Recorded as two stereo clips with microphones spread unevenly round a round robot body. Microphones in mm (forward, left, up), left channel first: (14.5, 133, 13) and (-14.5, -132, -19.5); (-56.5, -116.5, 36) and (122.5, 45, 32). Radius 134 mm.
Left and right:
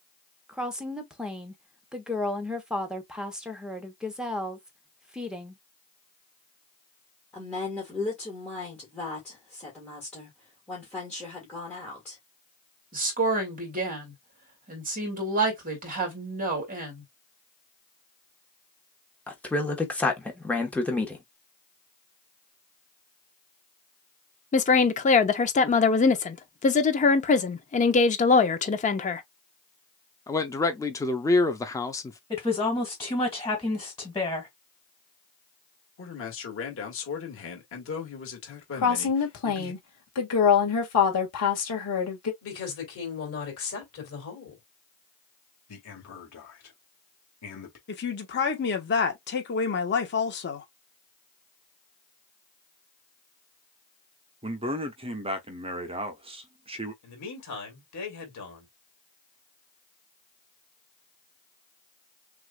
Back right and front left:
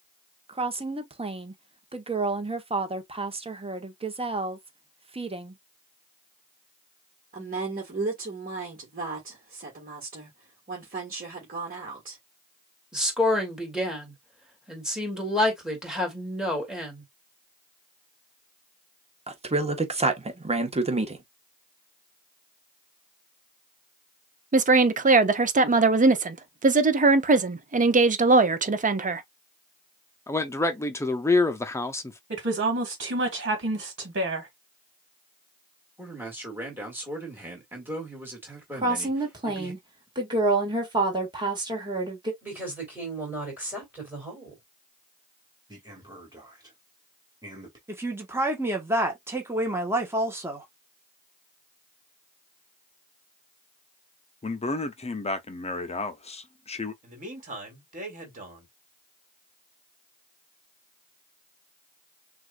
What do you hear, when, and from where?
0.5 s a woman speaking: 15° right, 1.1 m
7.3 s a woman speaking: 5° right, 1.7 m
12.9 s a woman speaking: 45° right, 2.5 m
19.3 s a man speaking: 5° right, 1.3 m
24.5 s a woman speaking: 30° left, 0.7 m
30.3 s a man speaking: 160° left, 0.6 m
32.3 s a woman speaking: straight ahead, 1.8 m
36.0 s a man speaking: 120° left, 1.9 m
38.7 s a woman speaking: 115° left, 1.9 m
42.4 s a woman speaking: 125° left, 3.5 m
45.7 s a man speaking: 115° left, 2 m
47.9 s a woman speaking: 115° left, 1.2 m
54.4 s a man speaking: 110° right, 0.8 m
57.0 s a man speaking: 90° left, 2 m